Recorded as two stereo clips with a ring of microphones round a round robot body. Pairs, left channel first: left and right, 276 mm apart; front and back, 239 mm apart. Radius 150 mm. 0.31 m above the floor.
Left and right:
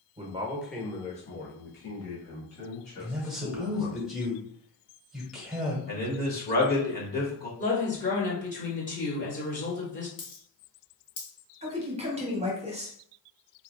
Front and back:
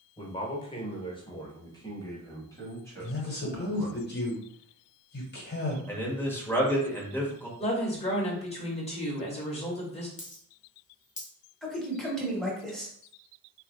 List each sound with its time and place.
0.2 s a man speaking: 50° right, 1.0 m; by 4.0 s 80° left, 2.5 m
3.0 s a man speaking: 5° right, 1.4 m
5.9 s a man speaking: 75° left, 1.3 m
7.6 s a woman speaking: 45° left, 1.8 m
10.2 s a dropped coin: 60° left, 1.6 m
11.6 s a man speaking: 85° right, 1.1 m